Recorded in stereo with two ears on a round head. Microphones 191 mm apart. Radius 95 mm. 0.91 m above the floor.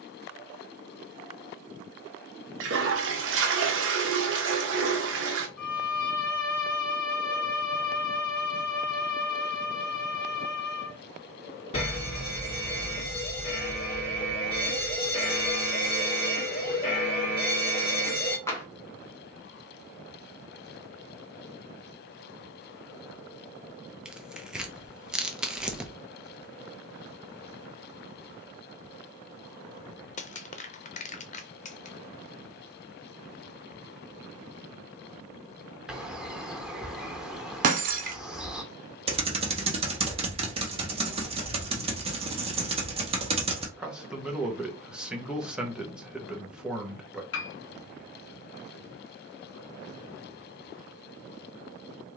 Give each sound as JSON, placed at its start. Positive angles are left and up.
{"t": 2.6, "sound": "a toilet flushing", "side_deg": -60, "distance_m": 0.9}
{"t": 5.6, "sound": "a violin", "side_deg": 5, "distance_m": 2.0}
{"t": 11.7, "sound": "a fire alarm", "side_deg": 30, "distance_m": 1.9}
{"t": 18.5, "sound": "tapping", "side_deg": 15, "distance_m": 1.0}
{"t": 24.1, "sound": "tearing paper", "side_deg": -5, "distance_m": 0.5}
{"t": 30.2, "sound": "crushing", "side_deg": 35, "distance_m": 0.5}
{"t": 35.9, "sound": "a bird", "side_deg": -5, "distance_m": 0.6}
{"t": 37.6, "sound": "breaking glass", "side_deg": -40, "distance_m": 1.0}
{"t": 39.1, "sound": "typing on a keyboard", "side_deg": -30, "distance_m": 1.0}
{"t": 43.8, "sound": "a man speaking", "side_deg": -5, "distance_m": 0.9}
{"t": 47.3, "sound": "a piano", "side_deg": 65, "distance_m": 1.4}